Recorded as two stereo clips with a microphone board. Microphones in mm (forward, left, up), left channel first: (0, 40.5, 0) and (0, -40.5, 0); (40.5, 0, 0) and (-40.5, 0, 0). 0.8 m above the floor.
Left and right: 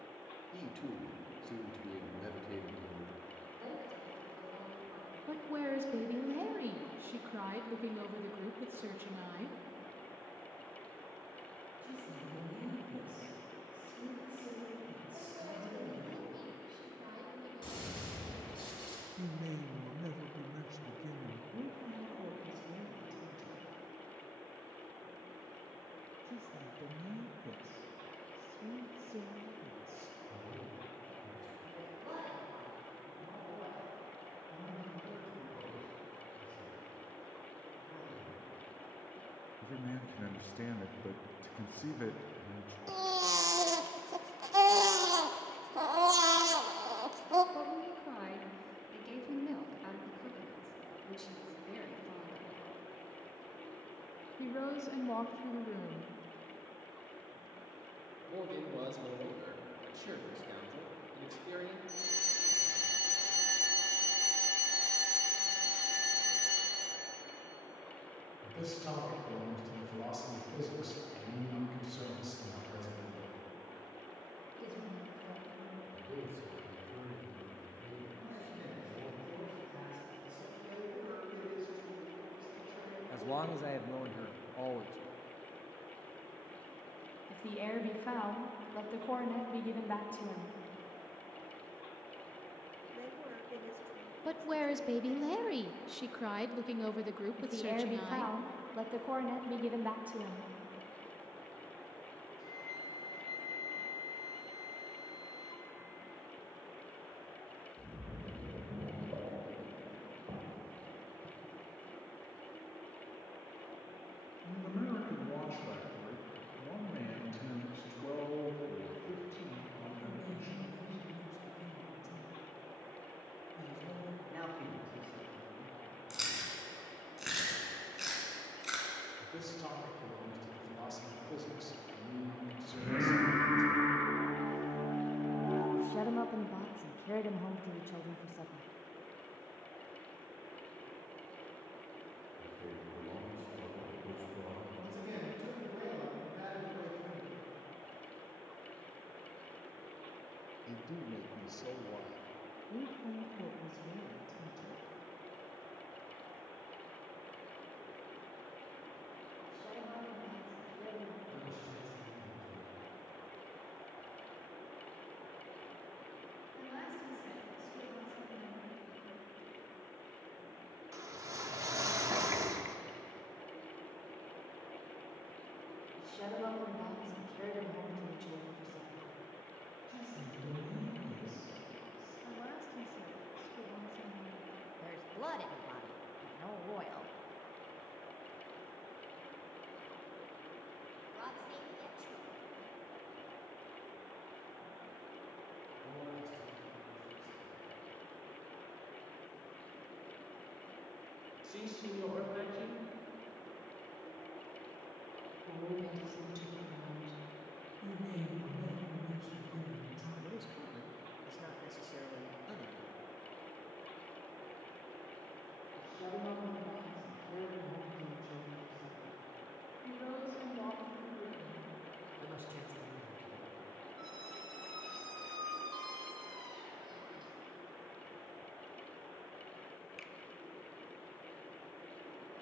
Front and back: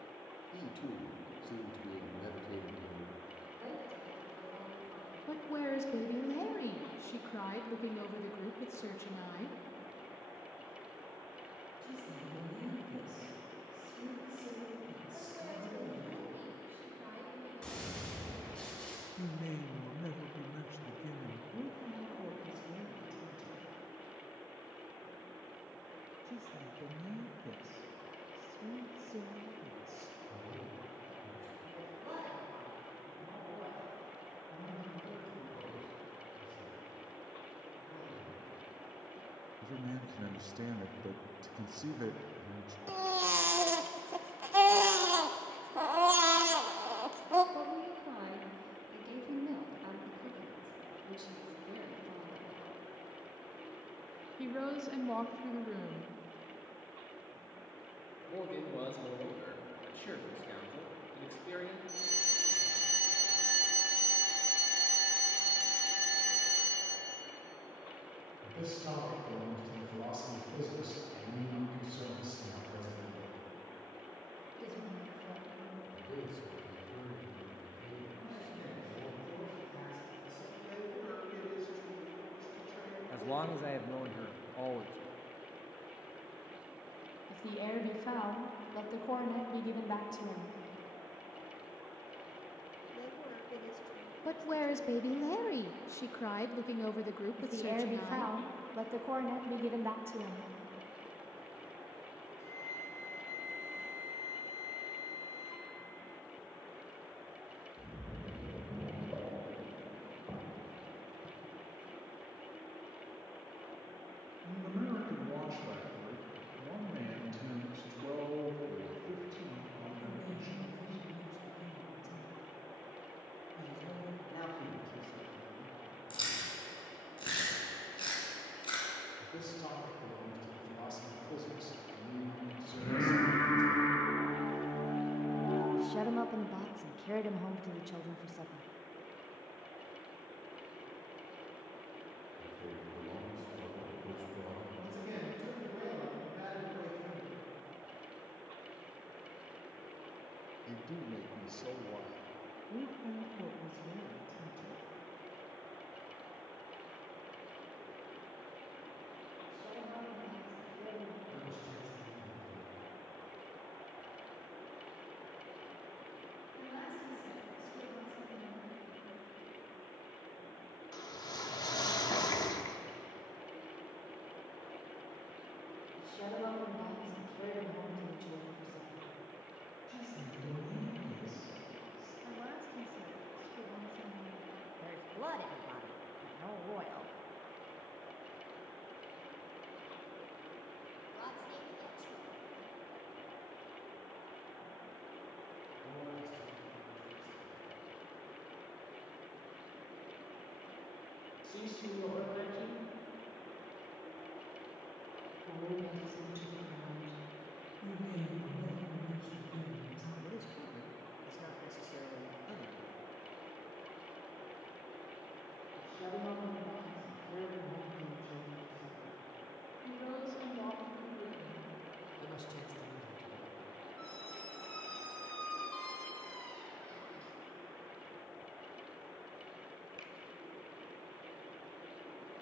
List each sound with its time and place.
0.5 s a man speaking: 10° left, 1.3 m
3.6 s a woman speaking: 125° right, 3 m
5.3 s a woman speaking: 40° right, 1.0 m
11.8 s a woman speaking: 160° right, 5.5 m
15.1 s a woman speaking: 115° right, 3 m
17.6 s a gunshot: 75° left, 4.5 m
19.2 s a man speaking: 55° right, 0.6 m
21.5 s a woman speaking: 105° right, 1.2 m
26.2 s a woman speaking: 140° right, 0.7 m
30.3 s a man speaking: 125° right, 5 m
31.6 s a woman speaking: 140° right, 6 m
34.5 s a man speaking: 15° left, 4.5 m
39.6 s a man speaking: 155° left, 0.7 m
42.9 s a baby crying: 125° right, 0.5 m
47.5 s a woman speaking: 175° left, 1.6 m
54.4 s a woman speaking: 100° left, 0.8 m
58.3 s a man speaking: 65° right, 1.4 m
61.9 s a fire alarm: 35° right, 6.5 m
68.4 s a man speaking: 175° right, 4 m
74.6 s a woman speaking: 100° right, 3.5 m
75.9 s a man speaking: 30° right, 2.5 m
78.2 s a man speaking: 15° right, 6 m
80.6 s a woman speaking: 80° right, 4 m
83.1 s a man speaking: 55° left, 0.6 m
87.3 s a woman speaking: 25° left, 1.1 m
92.9 s a woman speaking: 30° right, 0.9 m
94.2 s a woman speaking: 10° right, 0.6 m
97.4 s a woman speaking: 150° right, 0.9 m
102.4 s a flute: 55° left, 0.9 m
107.8 s a splash: 105° right, 2.5 m
114.4 s a man speaking: 145° left, 1.4 m
120.0 s a man speaking: 45° left, 3 m
124.3 s a man speaking: 15° right, 2 m
126.1 s chewing: straight ahead, 3 m
129.2 s a man speaking: 5° left, 2.5 m
132.7 s singing: 10° right, 4 m
135.7 s a woman speaking: 90° left, 0.6 m
142.4 s a man speaking: 150° right, 3.5 m
144.8 s a man speaking: 135° right, 5.5 m
150.7 s a man speaking: 80° left, 0.8 m
152.7 s a woman speaking: 115° left, 0.8 m
159.4 s a woman speaking: 170° left, 1.9 m
161.3 s a man speaking: 135° left, 5 m
166.6 s a woman speaking: 10° left, 5 m
170.9 s a whoosh: 40° right, 0.6 m
176.0 s a woman speaking: 5° left, 3 m
179.9 s a woman speaking: 75° right, 5.5 m
182.2 s a woman speaking: 130° left, 1.2 m
184.8 s a woman speaking: 160° left, 0.8 m
191.0 s a woman speaking: 10° right, 1.7 m
195.8 s a man speaking: 40° right, 5.5 m
201.4 s a man speaking: 10° right, 3 m
205.5 s a woman speaking: 120° right, 2.5 m
207.8 s a man speaking: straight ahead, 5.5 m
210.2 s a man speaking: straight ahead, 0.9 m
215.8 s a woman speaking: 55° left, 1.7 m
219.8 s a woman speaking: 30° left, 2.0 m
222.2 s a man speaking: 25° right, 1.8 m
224.0 s a squeak: 75° right, 2.0 m
230.0 s a finger snap: 175° right, 0.7 m